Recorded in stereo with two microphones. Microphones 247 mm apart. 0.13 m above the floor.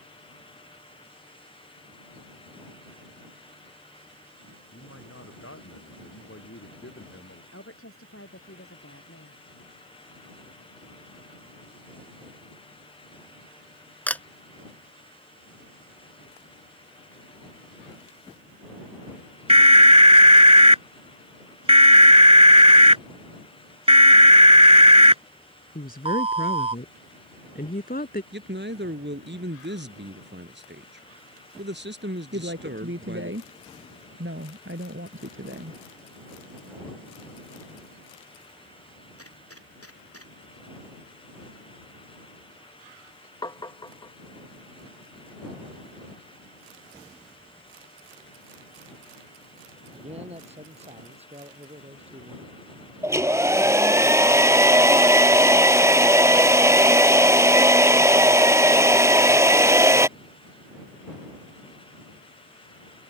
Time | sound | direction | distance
4.7 | a man speaking | 75° left (ahead or behind) | ?
7.5 | a woman speaking | 65° left (ahead or behind) | ?
14.1 | a camera shutter | 5° left (ahead or behind) | ?
19.5 | an alarm | 25° right (ahead or behind) | ?
25.8 | a woman speaking | 40° left (ahead or behind) | ?
28.3 | a man speaking | 50° right (ahead or behind) | ?
32.3 | a woman speaking | 55° right (ahead or behind) | ?
39.2 | a gunshot | 70° left (ahead or behind) | ?
43.4 | tapping | 20° left (ahead or behind) | ?
49.9 | a man speaking | 25° right (ahead or behind) | ?
53.0 | a hair dryer | 10° right (ahead or behind) | ?